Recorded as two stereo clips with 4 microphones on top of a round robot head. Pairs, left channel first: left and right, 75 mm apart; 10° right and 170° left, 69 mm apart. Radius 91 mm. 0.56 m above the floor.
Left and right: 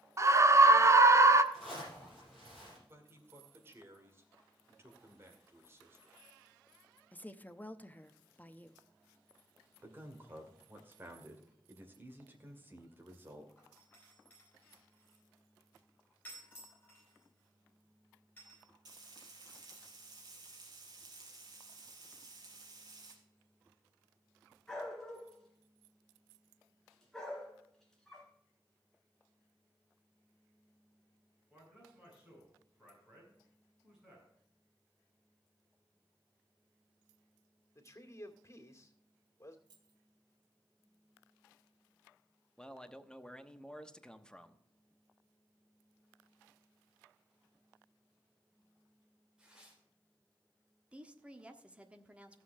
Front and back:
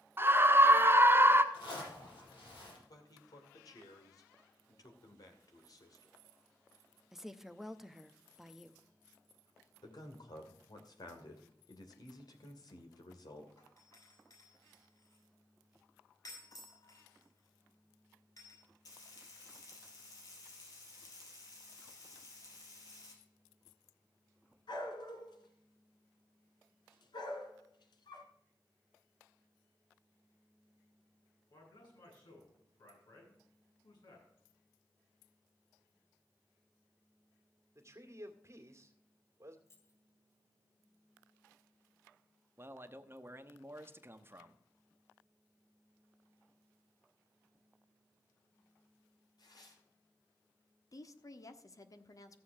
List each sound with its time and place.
0.2 s a scream: 135° right, 1.2 m
1.5 s a zipper: straight ahead, 5.5 m
2.9 s a man speaking: 35° right, 2.5 m
7.1 s a woman speaking: 95° left, 0.9 m
9.8 s a man speaking: 25° right, 2.5 m
13.6 s a doorbell: 20° left, 7 m
18.9 s frying: 50° right, 3 m
24.7 s a dog barking: 5° left, 1.7 m
31.5 s a man speaking: 10° right, 7.5 m
37.8 s a man speaking: 130° left, 2 m
39.7 s keys jangling: 65° right, 2.5 m
42.6 s a man speaking: 160° left, 1.1 m
49.4 s tearing paper: 10° right, 3 m
50.9 s a woman speaking: 20° right, 1.4 m